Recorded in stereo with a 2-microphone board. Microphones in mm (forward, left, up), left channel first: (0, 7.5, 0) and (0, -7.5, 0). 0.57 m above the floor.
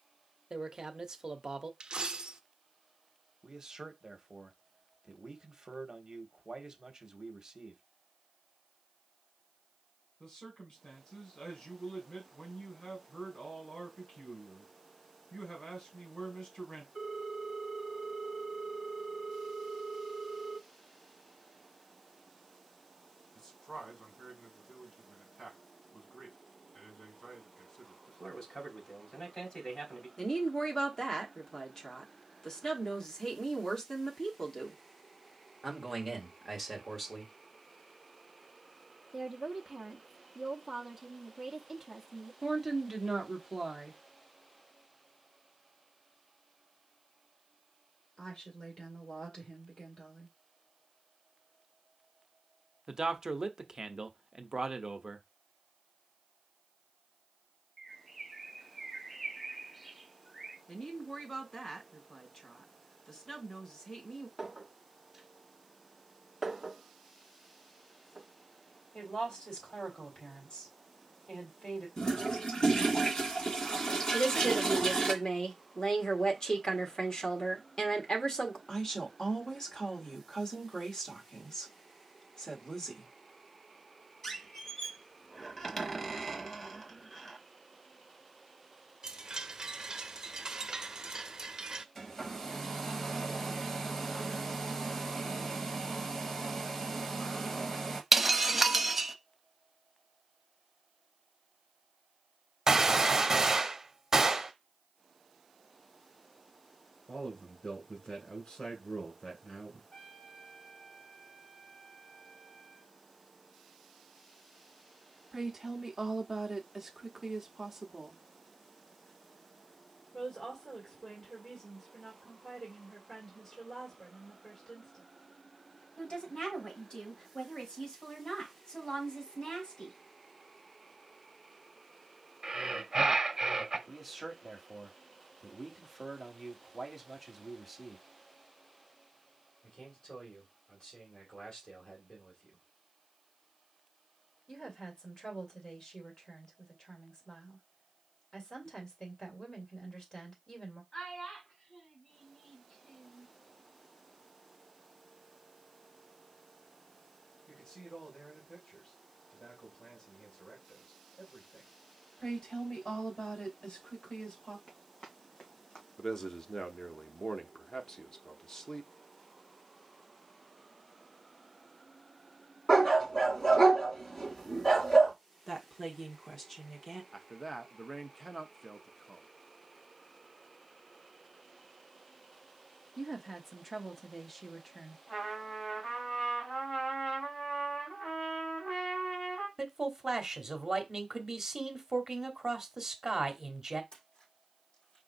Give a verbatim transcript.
There were cabinets full of bauble. We assert, therefore, that we conferred on you quite as much as we receive. The circumstances, as you will admit when you have heard all, are peculiar. You have asked me where Mister Rent... His surprise on hearing that the village had been attacked was great, and his anxiety considerable. The floor was covered with things, and I fancy they happen to be... They needn't worry about that, replied Trot. The snub-noses hate me worse than the people do. I'm going in, I said hoarsely. They are devoted parents, the old father taking the greatest interest in you. Thornton did not reply. I should lay down the law to him, began Dolly. The doctor lit the candle and brought it over. They needn't worry about that, replied Trot. The snub-noses hate me. He had lost his clerical appearance. He had fainted. It is good of you, whispered May, laying her wet cheek on her friend's shoulder, and I'm ever so... I shall always call you Cousin Greystockings, said Lizzie. All of them dealt with that outside world that now... Pray tell me all about it as quickly as possible. Rose also explained her reasons for not confiding in her friend Mister Lasburn in the first instant. Well, it doesn't matter what you do, whether it's useful or not, so long as it's nasty. We assert, therefore, that we conferred on you quite as much as we received. We came to tell you on seeing that Glassdale had been with you. You have had some trouble today, she returned with a charming smile. I sometimes think that women can understand even more. I actually need to. You can see it all there in the pictures. Tobacco plants and the insurrectos. Everything. Pray tell me all about it as quickly as possible. But as it is now nearly morning, perhaps he has gone to sleep. That plaguing question again. After that, the rain cannot fail to come. You have had some trouble today, she returned. Fitful flashes of lightning could be seen forking across the sky in jet.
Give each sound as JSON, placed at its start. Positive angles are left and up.
{"t": 0.5, "sound": "a man speaking", "side_deg": -45, "distance_m": 0.8}
{"t": 1.8, "sound": "a dropped coin", "side_deg": -80, "distance_m": 0.5}
{"t": 3.4, "sound": "a man speaking", "side_deg": -45, "distance_m": 1.1}
{"t": 10.2, "sound": "a man speaking", "side_deg": 70, "distance_m": 2.5}
{"t": 16.9, "sound": "a ringtone", "side_deg": 85, "distance_m": 2.0}
{"t": 23.4, "sound": "a man speaking", "side_deg": 40, "distance_m": 3.0}
{"t": 28.1, "sound": "a man speaking", "side_deg": 60, "distance_m": 3.0}
{"t": 30.2, "sound": "a woman speaking", "side_deg": 40, "distance_m": 1.2}
{"t": 35.6, "sound": "a man speaking", "side_deg": 10, "distance_m": 1.7}
{"t": 39.1, "sound": "a woman speaking", "side_deg": -15, "distance_m": 0.7}
{"t": 42.4, "sound": "a woman speaking", "side_deg": -5, "distance_m": 1.4}
{"t": 48.2, "sound": "a woman speaking", "side_deg": 60, "distance_m": 2.5}
{"t": 52.9, "sound": "a man speaking", "side_deg": -40, "distance_m": 0.7}
{"t": 57.8, "sound": "a bird", "side_deg": 10, "distance_m": 0.9}
{"t": 60.7, "sound": "a woman speaking", "side_deg": 40, "distance_m": 2.5}
{"t": 64.4, "sound": "a clink", "side_deg": -10, "distance_m": 1.2}
{"t": 68.9, "sound": "a woman speaking", "side_deg": 65, "distance_m": 3.5}
{"t": 72.0, "sound": "a toilet flushing", "side_deg": 60, "distance_m": 2.0}
{"t": 74.1, "sound": "a woman speaking", "side_deg": 55, "distance_m": 1.3}
{"t": 78.7, "sound": "a woman speaking", "side_deg": 45, "distance_m": 2.0}
{"t": 84.2, "sound": "a squeak", "side_deg": 25, "distance_m": 1.2}
{"t": 89.0, "sound": "a chime", "side_deg": -50, "distance_m": 0.7}
{"t": 92.0, "sound": "a hair dryer", "side_deg": 35, "distance_m": 1.8}
{"t": 98.1, "sound": "breaking glass", "side_deg": -10, "distance_m": 0.6}
{"t": 102.7, "sound": "a gunshot", "side_deg": -30, "distance_m": 1.0}
{"t": 107.1, "sound": "a man speaking", "side_deg": 65, "distance_m": 2.5}
{"t": 109.9, "sound": "a trumpet", "side_deg": 55, "distance_m": 3.0}
{"t": 115.3, "sound": "a woman speaking", "side_deg": -15, "distance_m": 0.9}
{"t": 120.1, "sound": "a woman speaking", "side_deg": 30, "distance_m": 1.9}
{"t": 126.0, "sound": "a woman speaking", "side_deg": 65, "distance_m": 3.0}
{"t": 132.4, "sound": "breathing", "side_deg": -30, "distance_m": 1.0}
{"t": 133.9, "sound": "a man speaking", "side_deg": 5, "distance_m": 1.3}
{"t": 139.6, "sound": "a man speaking", "side_deg": 60, "distance_m": 2.5}
{"t": 144.5, "sound": "a woman speaking", "side_deg": 45, "distance_m": 2.5}
{"t": 150.9, "sound": "a child speaking", "side_deg": 50, "distance_m": 3.0}
{"t": 157.5, "sound": "a man speaking", "side_deg": 45, "distance_m": 2.5}
{"t": 162.2, "sound": "a woman speaking", "side_deg": 75, "distance_m": 2.5}
{"t": 164.7, "sound": "running footsteps", "side_deg": 80, "distance_m": 3.0}
{"t": 166.0, "sound": "a man speaking", "side_deg": 40, "distance_m": 0.8}
{"t": 172.7, "sound": "a dog barking", "side_deg": 35, "distance_m": 1.4}
{"t": 175.5, "sound": "a woman speaking", "side_deg": 25, "distance_m": 1.0}
{"t": 177.1, "sound": "a man speaking", "side_deg": 10, "distance_m": 0.6}
{"t": 183.0, "sound": "a woman speaking", "side_deg": 10, "distance_m": 0.9}
{"t": 185.1, "sound": "a trumpet", "side_deg": 50, "distance_m": 3.0}
{"t": 189.6, "sound": "a man speaking", "side_deg": -30, "distance_m": 1.1}
{"t": 193.9, "sound": "a splash", "side_deg": 65, "distance_m": 3.0}